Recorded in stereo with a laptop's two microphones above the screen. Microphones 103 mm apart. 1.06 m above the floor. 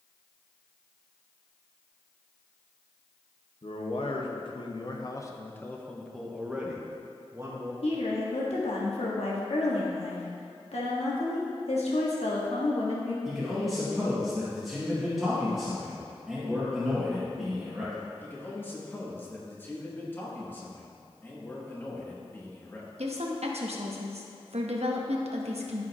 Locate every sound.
3.6 s a man speaking: 70° left (ahead or behind), 1.3 m; by 7.7 s 25° right (ahead or behind), 1.5 m
7.8 s a woman speaking: 80° left, 1.5 m
13.2 s a man speaking: centre (ahead or behind), 1.9 m
18.2 s a man speaking: 20° left (ahead or behind), 2 m
23.0 s a woman speaking: 85° right, 1.0 m